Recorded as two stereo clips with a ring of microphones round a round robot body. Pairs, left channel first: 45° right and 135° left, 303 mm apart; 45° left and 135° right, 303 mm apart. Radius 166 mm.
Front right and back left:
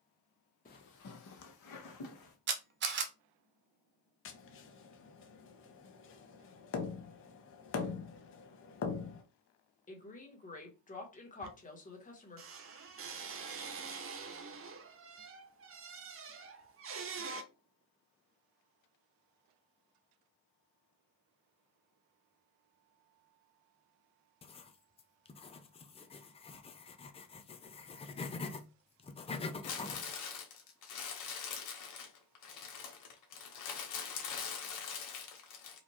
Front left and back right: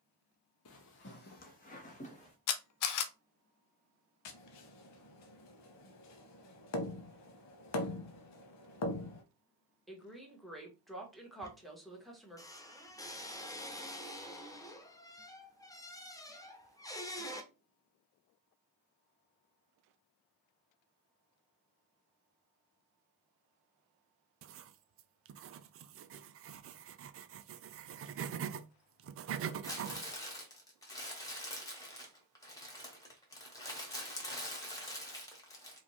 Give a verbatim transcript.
A green grape dropped in cocktail, so the customer...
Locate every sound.
0.7 s footsteps: 15° left, 0.5 m; by 2.4 s 25° right, 1.3 m
2.5 s a camera shutter: 80° left, 0.6 m
4.2 s tapping: 5° left, 0.6 m
9.9 s a woman speaking: 45° right, 1.4 m
11.4 s a squeak: 120° left, 0.7 m
24.4 s writing: 110° right, 0.5 m
29.6 s crumpling: 35° right, 1.2 m